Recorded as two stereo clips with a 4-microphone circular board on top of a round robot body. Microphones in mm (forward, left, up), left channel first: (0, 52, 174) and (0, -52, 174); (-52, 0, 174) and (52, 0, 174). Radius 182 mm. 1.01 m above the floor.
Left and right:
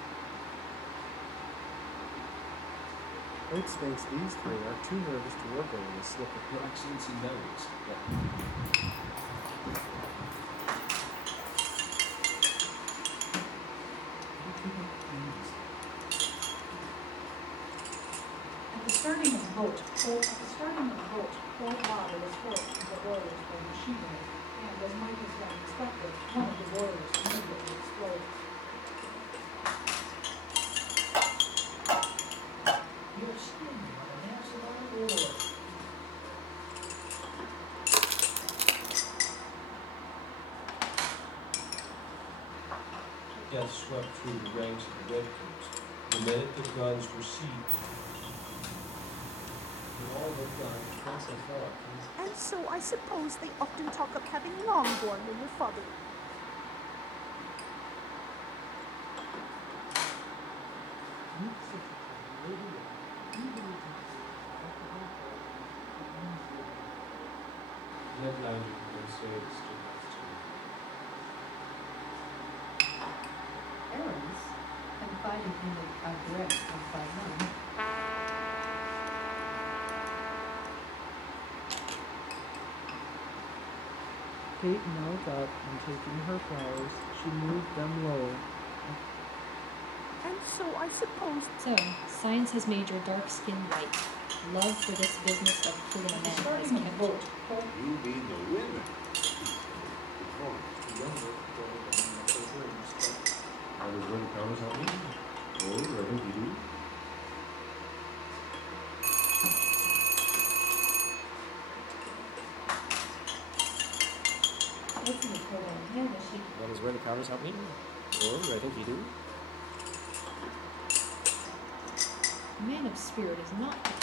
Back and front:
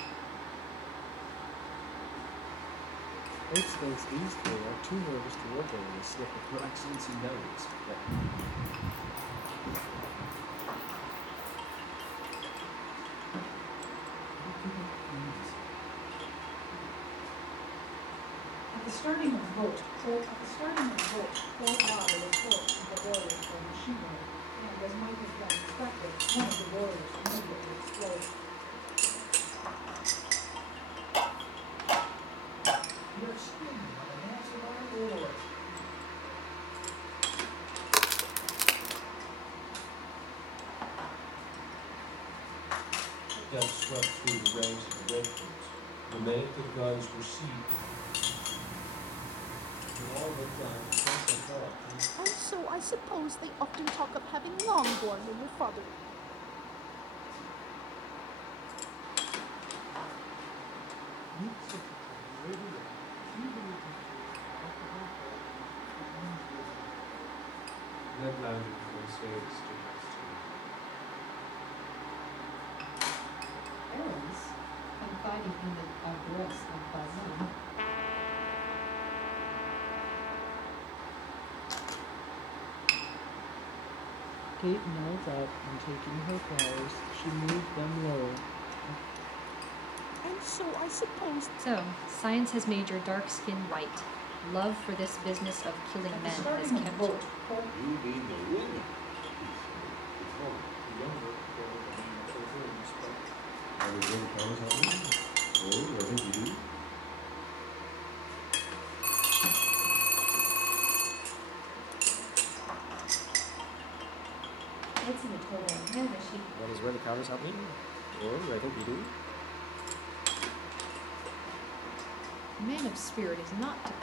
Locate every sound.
3.5 s a man speaking: 160° right, 1.5 m
6.5 s a man speaking: 60° left, 2.5 m
8.1 s running footsteps: straight behind, 1.4 m; by 12.6 s 175° left, 7.5 m
14.4 s a man speaking: straight behind, 6 m
18.7 s a woman speaking: 175° right, 9 m
20.3 s a woman speaking: 170° right, 9 m
27.2 s writing: 60° right, 1.6 m
31.1 s tapping: 160° right, 7.5 m
33.1 s a man speaking: 120° right, 7 m
37.9 s a crack: 90° right, 1.9 m
43.5 s a man speaking: 130° left, 6 m
47.7 s a hiss: 110° right, 3 m
50.0 s a man speaking: 135° left, 4 m
52.2 s a woman speaking: 30° right, 0.8 m
54.8 s a snare drum: 165° left, 5.5 m
61.3 s a man speaking: 95° right, 1.6 m
68.1 s a man speaking: 120° right, 8 m
73.9 s a woman speaking: 165° left, 5.5 m
77.8 s a trumpet: 170° left, 0.6 m
81.7 s a camera shutter: 120° right, 0.7 m
84.6 s a woman speaking: 160° left, 0.8 m
90.2 s a woman speaking: 165° left, 0.6 m
91.6 s a woman speaking: 85° right, 1.9 m
96.1 s a woman speaking: 130° right, 6 m
97.7 s a man speaking: 20° left, 3.5 m
100.9 s a man speaking: 145° right, 3.5 m
103.8 s a man speaking: 160° left, 1.8 m
109.0 s a phone ringing: 105° right, 1.4 m
115.0 s a woman speaking: 95° left, 3 m
116.5 s a man speaking: 130° right, 1.1 m
122.6 s a woman speaking: 90° right, 2 m